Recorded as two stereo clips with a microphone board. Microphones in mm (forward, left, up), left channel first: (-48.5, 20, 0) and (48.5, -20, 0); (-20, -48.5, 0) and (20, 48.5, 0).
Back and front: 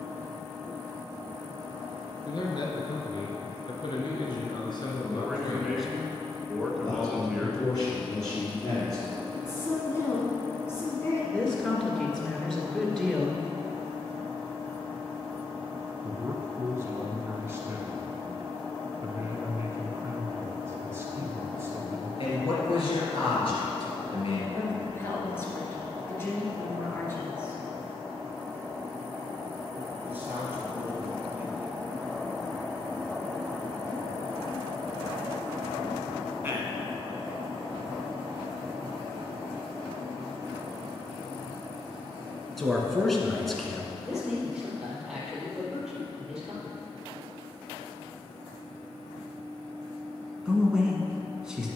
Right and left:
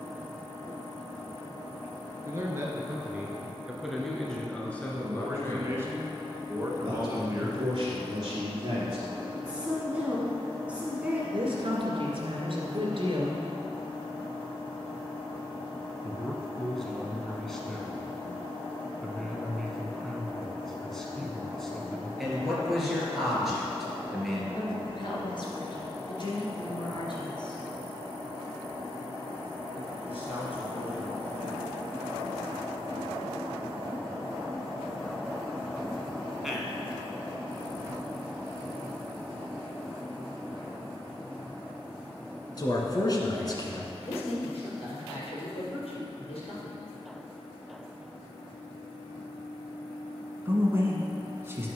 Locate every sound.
2.2 s a man speaking: 125° left, 2.5 m; by 5.9 s 160° right, 2 m
5.0 s a man speaking: 65° left, 1.6 m
6.8 s a man speaking: 105° left, 3 m
9.3 s a woman speaking: 130° left, 1.8 m
11.3 s a woman speaking: 75° left, 2 m
16.0 s a man speaking: 30° right, 1.1 m
22.2 s a man speaking: 155° left, 3 m
24.6 s a woman speaking: 140° right, 2.5 m
30.1 s a man speaking: 95° right, 3.5 m
36.4 s a man speaking: 15° right, 1.2 m
42.6 s a man speaking: 115° right, 1.6 m
44.0 s a man speaking: 110° right, 4 m
50.5 s a man speaking: 50° left, 1.5 m